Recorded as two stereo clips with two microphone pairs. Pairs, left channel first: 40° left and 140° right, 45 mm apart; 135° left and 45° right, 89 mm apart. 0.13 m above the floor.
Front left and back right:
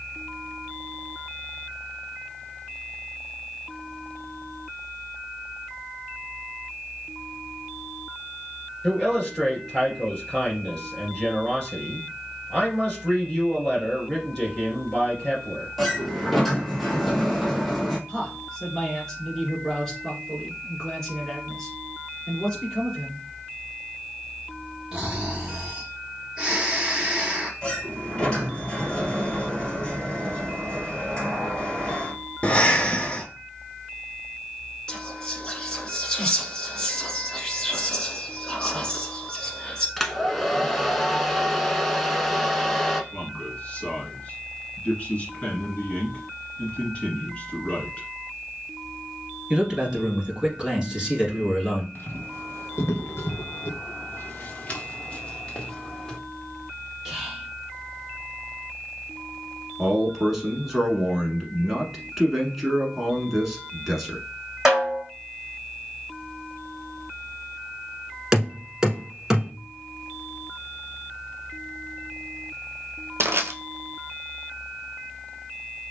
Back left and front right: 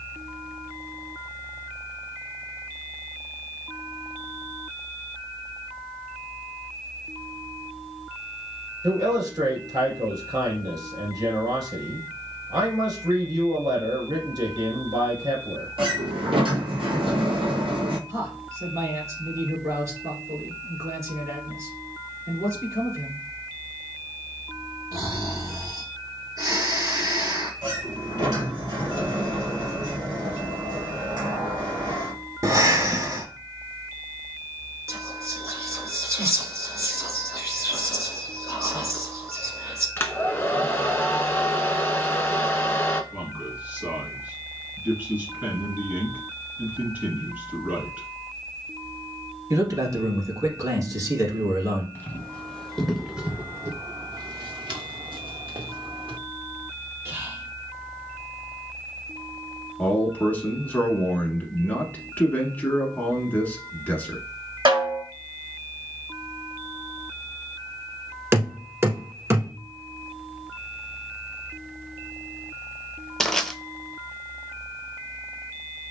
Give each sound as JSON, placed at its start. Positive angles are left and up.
{"t": 8.8, "sound": "a man speaking", "azimuth_deg": -45, "distance_m": 2.5}
{"t": 15.8, "sound": "a sliding door", "azimuth_deg": -55, "distance_m": 0.9}
{"t": 18.1, "sound": "a man speaking", "azimuth_deg": -40, "distance_m": 2.0}
{"t": 24.9, "sound": "snoring", "azimuth_deg": -75, "distance_m": 2.5}
{"t": 27.6, "sound": "a sliding door", "azimuth_deg": -30, "distance_m": 2.5}
{"t": 32.4, "sound": "breathing", "azimuth_deg": -15, "distance_m": 0.7}
{"t": 34.9, "sound": "whispering", "azimuth_deg": -30, "distance_m": 1.4}
{"t": 40.0, "sound": "a hair dryer", "azimuth_deg": 120, "distance_m": 0.6}
{"t": 43.1, "sound": "a man speaking", "azimuth_deg": 5, "distance_m": 1.9}
{"t": 49.5, "sound": "a man speaking", "azimuth_deg": -70, "distance_m": 2.0}
{"t": 52.0, "sound": "footsteps", "azimuth_deg": 70, "distance_m": 1.1}
{"t": 57.0, "sound": "whispering", "azimuth_deg": -60, "distance_m": 1.6}
{"t": 59.8, "sound": "a man speaking", "azimuth_deg": 140, "distance_m": 1.1}
{"t": 64.7, "sound": "a snare drum", "azimuth_deg": -65, "distance_m": 1.9}
{"t": 68.3, "sound": "knocking", "azimuth_deg": -80, "distance_m": 1.1}
{"t": 73.2, "sound": "crushing", "azimuth_deg": -145, "distance_m": 0.6}